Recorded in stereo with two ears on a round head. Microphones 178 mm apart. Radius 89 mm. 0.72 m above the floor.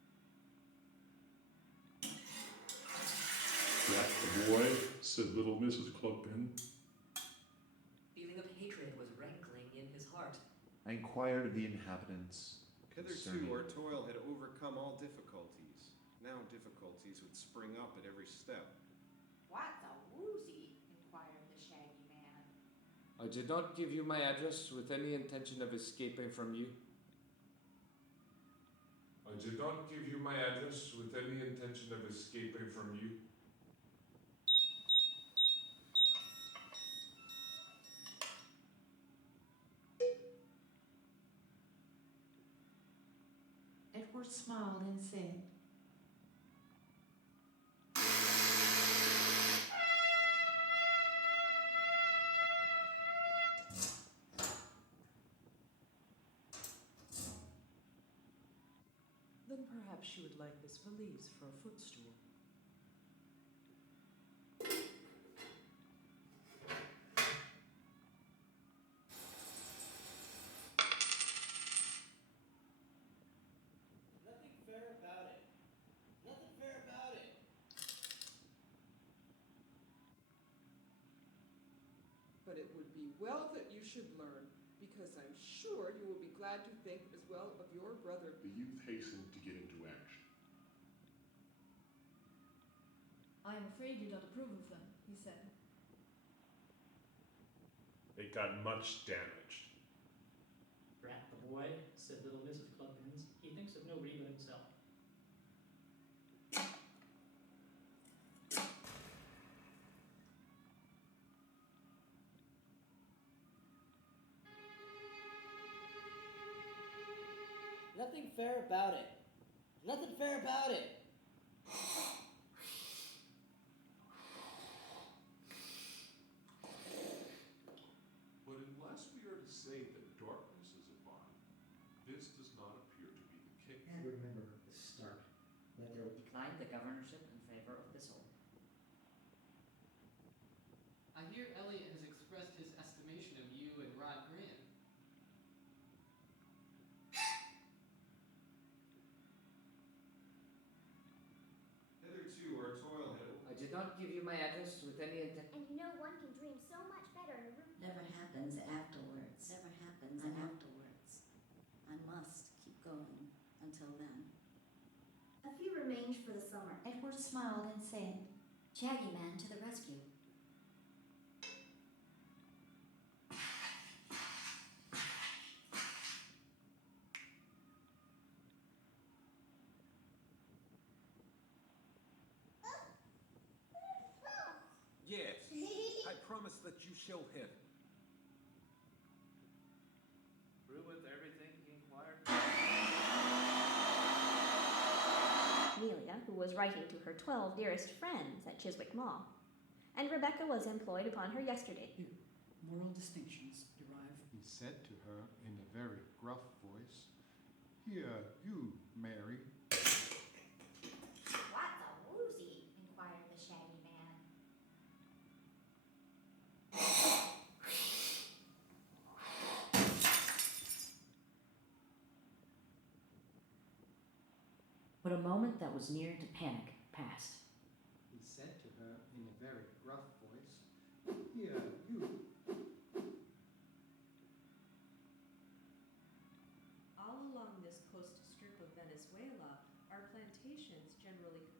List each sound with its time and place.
2.0 s a toilet flushing: 60° right (ahead or behind), 1.3 m
3.9 s a man speaking: 45° right (ahead or behind), 1.2 m
6.6 s a crack: 15° right (ahead or behind), 1.3 m
8.2 s a man speaking: 75° right (ahead or behind), 2 m
10.8 s a man speaking: centre (ahead or behind), 0.6 m
13.0 s a man speaking: 50° right (ahead or behind), 0.8 m
19.5 s a woman speaking: 5° left (ahead or behind), 1.9 m
23.2 s a man speaking: 25° left (ahead or behind), 0.5 m
29.2 s a man speaking: 30° right (ahead or behind), 2.5 m
34.5 s an alarm: 20° right (ahead or behind), 1.1 m
40.0 s a cowbell: 10° left (ahead or behind), 0.9 m
43.9 s a woman speaking: 65° right (ahead or behind), 1.8 m
48.0 s a buzzer: 75° right (ahead or behind), 1.5 m
49.7 s a trumpet: 75° right (ahead or behind), 4.5 m
53.6 s a cupboard door: 20° left (ahead or behind), 1.7 m
59.5 s a woman speaking: 5° left (ahead or behind), 0.9 m
64.6 s dishes clattering: 75° right (ahead or behind), 2.0 m
69.1 s frying: 80° right, 3.5 m
70.8 s a dropped coin: 35° right (ahead or behind), 0.6 m
74.1 s a man speaking: 40° right (ahead or behind), 1.7 m
77.7 s crushing: 65° left (ahead or behind), 0.7 m
82.5 s a woman speaking: 30° right (ahead or behind), 0.8 m
88.4 s a man speaking: 10° left (ahead or behind), 1.4 m
93.4 s a woman speaking: 25° left (ahead or behind), 1.0 m
98.2 s a man speaking: 10° right (ahead or behind), 0.8 m
101.0 s a man speaking: 65° right (ahead or behind), 3.5 m
106.5 s chopping: 15° left (ahead or behind), 0.5 m
108.8 s an explosion: 15° left (ahead or behind), 0.7 m
114.5 s a violin: 5° right (ahead or behind), 1.7 m
118.0 s a man speaking: 25° left (ahead or behind), 0.6 m
121.7 s breathing: 50° right (ahead or behind), 2.0 m
128.5 s a man speaking: 40° right (ahead or behind), 2 m
133.8 s a man speaking: 45° right (ahead or behind), 4.5 m
136.2 s a man speaking: 35° right (ahead or behind), 1.1 m
141.1 s a man speaking: 60° right (ahead or behind), 4.5 m
147.1 s a gasp: 85° right, 4.5 m
152.0 s a man speaking: 80° right, 3.5 m
153.4 s a man speaking: 5° right (ahead or behind), 1.1 m
155.5 s a woman speaking: 5° left (ahead or behind), 0.7 m
157.8 s a woman speaking: 40° right (ahead or behind), 3.5 m
159.4 s a woman speaking: 35° right (ahead or behind), 1.0 m
165.4 s a woman speaking: 45° right (ahead or behind), 3.5 m
166.8 s a woman speaking: 15° right (ahead or behind), 1.5 m
168.8 s a woman speaking: 25° left (ahead or behind), 1.3 m
171.4 s dishes clattering: 80° right, 3.5 m
173.3 s footsteps: 80° right, 4 m; by 176.2 s 55° right (ahead or behind), 4 m
177.1 s a finger snap: 20° right (ahead or behind), 0.7 m
182.6 s a child speaking: 5° left (ahead or behind), 1.3 m
185.0 s a man speaking: 10° left (ahead or behind), 0.6 m
190.7 s a man speaking: 10° right (ahead or behind), 1.3 m
192.2 s a blender: 60° right (ahead or behind), 4.5 m
195.8 s a woman speaking: 15° left (ahead or behind), 0.7 m
202.0 s a man speaking: 40° right (ahead or behind), 1.2 m
204.3 s a man speaking: 5° left (ahead or behind), 0.8 m
209.7 s chewing: 50° right (ahead or behind), 1.4 m
211.5 s a woman speaking: 70° right (ahead or behind), 2.5 m
216.7 s breathing: 50° right (ahead or behind), 1.9 m
219.7 s breaking glass: 40° right (ahead or behind), 0.7 m
225.0 s a man speaking: 10° right (ahead or behind), 0.7 m
228.1 s a man speaking: 15° left (ahead or behind), 1.5 m
231.1 s a whoosh: 10° right (ahead or behind), 0.6 m
237.0 s a woman speaking: 40° left (ahead or behind), 1.0 m